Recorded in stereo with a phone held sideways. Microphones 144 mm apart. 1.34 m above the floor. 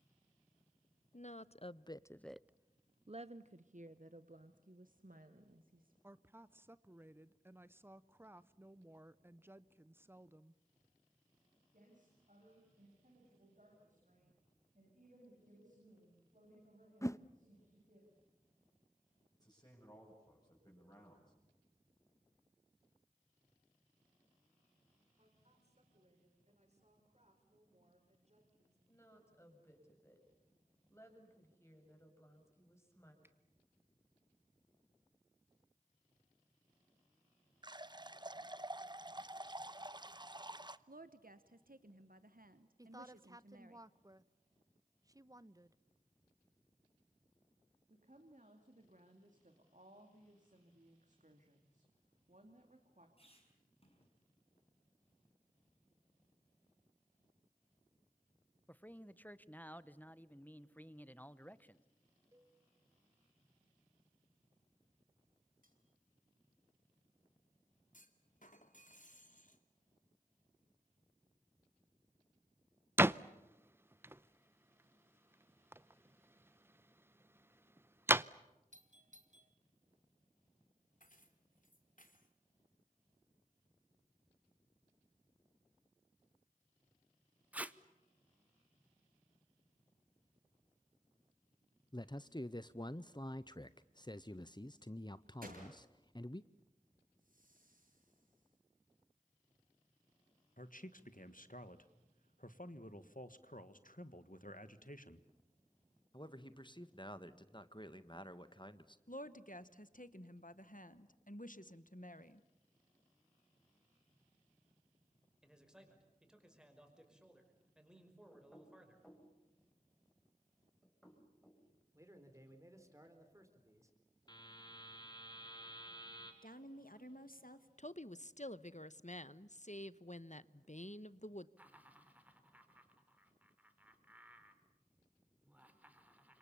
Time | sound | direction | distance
1.1 | a woman speaking | 55° left (ahead or behind) | 0.9 m
6.0 | a woman speaking | 15° right (ahead or behind) | 0.6 m
11.7 | a woman speaking | 60° right (ahead or behind) | 9.5 m
17.0 | a whoosh | 20° left (ahead or behind) | 0.6 m
19.4 | a man speaking | 30° left (ahead or behind) | 7.5 m
25.2 | a woman speaking | 50° right (ahead or behind) | 6.5 m
28.9 | a woman speaking | 20° left (ahead or behind) | 6.5 m
33.2 | a finger snap | 15° right (ahead or behind) | 1.3 m
37.6 | a running tap | 30° right (ahead or behind) | 0.7 m
40.9 | a woman speaking | 85° right | 1.0 m
42.8 | a woman speaking | 25° right (ahead or behind) | 0.7 m
47.9 | a woman speaking | 60° right (ahead or behind) | 2.5 m
53.2 | a squeak | 45° left (ahead or behind) | 6 m
58.7 | a man speaking | 10° left (ahead or behind) | 1.0 m
62.3 | a cowbell | 20° right (ahead or behind) | 3 m
65.6 | cutlery clinking | 75° right (ahead or behind) | 6.5 m
67.9 | a clunk | 65° left (ahead or behind) | 2.5 m
73.0 | a door slam | 15° right (ahead or behind) | 0.5 m
78.7 | a doorbell | 60° right (ahead or behind) | 2 m
81.0 | keys jangling | 70° left (ahead or behind) | 2.5 m
87.5 | tape being pulled | 10° right (ahead or behind) | 0.8 m
91.9 | a man speaking | 30° left (ahead or behind) | 0.5 m
95.4 | a gunshot | 80° right | 7.5 m
97.2 | a whoosh | 75° right (ahead or behind) | 8 m
100.6 | a man speaking | 70° left (ahead or behind) | 1.6 m
106.1 | a man speaking | 35° left (ahead or behind) | 1.3 m
109.1 | a woman speaking | 70° left (ahead or behind) | 1.0 m
115.4 | a man speaking | 5° right (ahead or behind) | 5.5 m
118.3 | knocking | 5° left (ahead or behind) | 5.5 m
122.0 | a man speaking | 20° right (ahead or behind) | 4 m
124.3 | a buzzer | 30° left (ahead or behind) | 3 m
126.4 | a woman speaking | 80° left | 1.7 m
127.8 | a woman speaking | 55° left (ahead or behind) | 0.8 m
131.6 | laughter | 10° right (ahead or behind) | 4.5 m